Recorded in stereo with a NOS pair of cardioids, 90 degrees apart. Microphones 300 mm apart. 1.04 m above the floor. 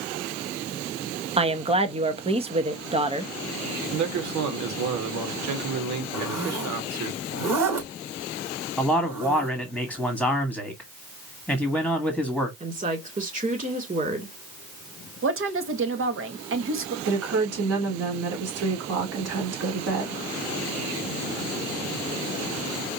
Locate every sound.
1.4 s a woman speaking: 20° right, 1.0 m
3.9 s a man speaking: 70° right, 1.8 m
6.1 s a zipper: 60° right, 3 m
8.8 s a man speaking: 5° right, 1.6 m
12.6 s a woman speaking: 25° right, 2.5 m
15.2 s a woman speaking: 45° right, 1.6 m
17.1 s a woman speaking: 55° right, 3 m